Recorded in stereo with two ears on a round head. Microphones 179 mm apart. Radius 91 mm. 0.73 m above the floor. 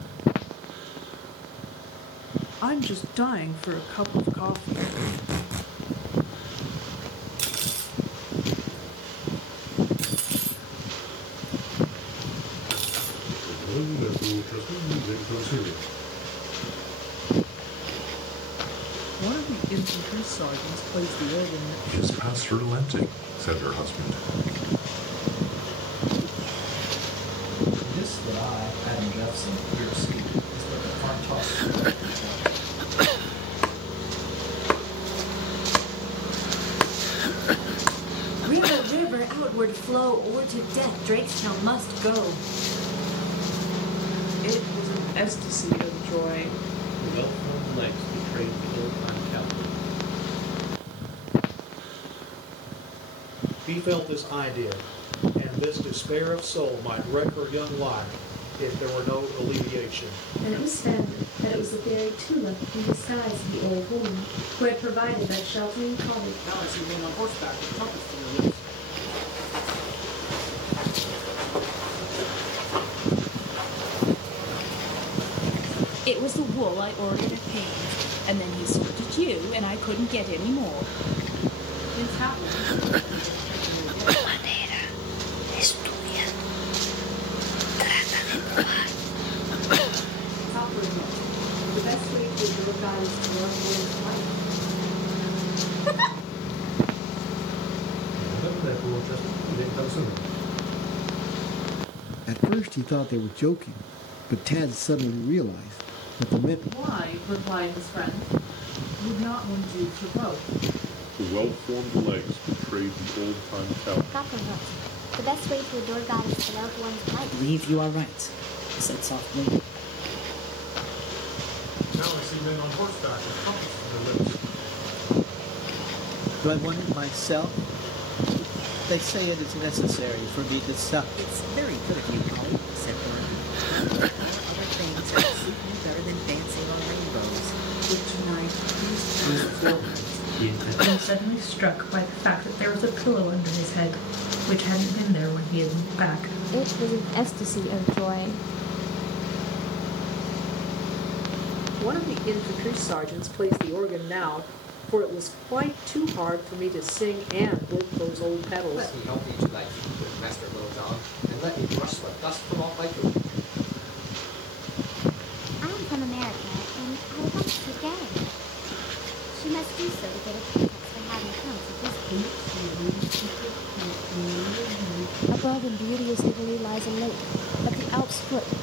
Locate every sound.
2.6 s a woman speaking: 65° left (ahead or behind), 1.3 m
4.5 s tape being pulled: 10° right (ahead or behind), 2 m
7.4 s cutlery clinking: 80° right, 2 m
13.4 s a man speaking: 35° left (ahead or behind), 6 m
19.2 s a woman speaking: 45° left (ahead or behind), 0.9 m
21.9 s a man speaking: 60° right (ahead or behind), 2 m
27.8 s a man speaking: 35° right (ahead or behind), 6.5 m
32.5 s chopping: 5° left (ahead or behind), 1.8 m
38.5 s a woman speaking: 65° right (ahead or behind), 3 m
44.4 s a woman speaking: 35° left (ahead or behind), 3 m
47.0 s a man speaking: 45° left (ahead or behind), 4.5 m
53.7 s a man speaking: 30° right (ahead or behind), 2.5 m
60.4 s a woman speaking: 50° left (ahead or behind), 3.5 m
66.4 s a man speaking: 25° left (ahead or behind), 7 m
69.1 s running footsteps: 5° left (ahead or behind), 6.5 m; by 76.0 s 35° right (ahead or behind), 6 m
76.1 s a woman speaking: 30° left (ahead or behind), 1.3 m
82.0 s a man speaking: 20° left (ahead or behind), 8 m
84.2 s whispering: 40° left (ahead or behind), 1.3 m
90.5 s a woman speaking: 5° right (ahead or behind), 6 m
95.9 s a giggle: 10° left (ahead or behind), 1.0 m
98.2 s a man speaking: 15° right (ahead or behind), 6.5 m
102.3 s a man speaking: 45° left (ahead or behind), 0.7 m
106.7 s a woman speaking: 15° left (ahead or behind), 5 m
111.2 s a man speaking: 20° right (ahead or behind), 1.7 m
114.1 s a woman speaking: 20° right (ahead or behind), 1.6 m
117.2 s a man speaking: 35° left (ahead or behind), 1.5 m
122.0 s a man speaking: 75° left (ahead or behind), 3 m
126.4 s a man speaking: 15° right (ahead or behind), 0.9 m
131.2 s a man speaking: 55° right (ahead or behind), 0.8 m
137.9 s a woman speaking: 20° left (ahead or behind), 8 m
139.2 s a man speaking: 70° left (ahead or behind), 5.5 m
140.8 s a woman speaking: 50° left (ahead or behind), 4 m
146.5 s a woman speaking: 20° left (ahead or behind), 0.6 m
151.8 s a woman speaking: 20° right (ahead or behind), 2 m
158.7 s a man speaking: 15° left (ahead or behind), 8 m
165.6 s a woman speaking: centre (ahead or behind), 1.2 m
172.1 s a woman speaking: 40° right (ahead or behind), 3.5 m
175.3 s a woman speaking: 20° left (ahead or behind), 0.5 m